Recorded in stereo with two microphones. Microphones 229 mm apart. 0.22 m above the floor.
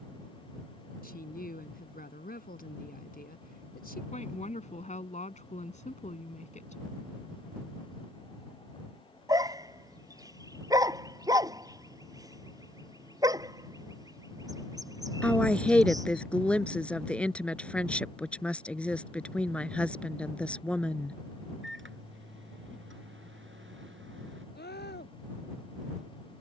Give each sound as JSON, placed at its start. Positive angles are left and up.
{"t": 1.0, "sound": "a woman speaking", "side_deg": 45}
{"t": 4.1, "sound": "a woman speaking", "side_deg": 35}
{"t": 9.3, "sound": "a dog barking", "side_deg": -15}
{"t": 15.2, "sound": "a woman speaking", "side_deg": 5}
{"t": 21.6, "sound": "a microwave", "side_deg": -65}
{"t": 24.6, "sound": "a scream", "side_deg": 50}